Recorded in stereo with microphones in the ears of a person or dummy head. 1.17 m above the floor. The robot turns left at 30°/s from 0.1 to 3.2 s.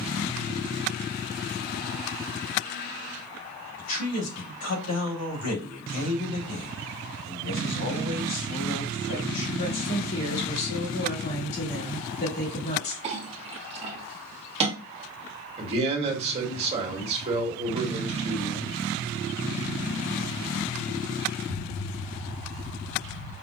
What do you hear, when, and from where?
3.8 s a man speaking: 80° left, 1.7 m
9.6 s a woman speaking: 65° left (ahead or behind), 2.5 m
13.0 s a clink: 30° right (ahead or behind), 1.2 m
15.6 s a man speaking: 30° right (ahead or behind), 1.6 m
21.5 s an explosion: 65° left (ahead or behind), 2 m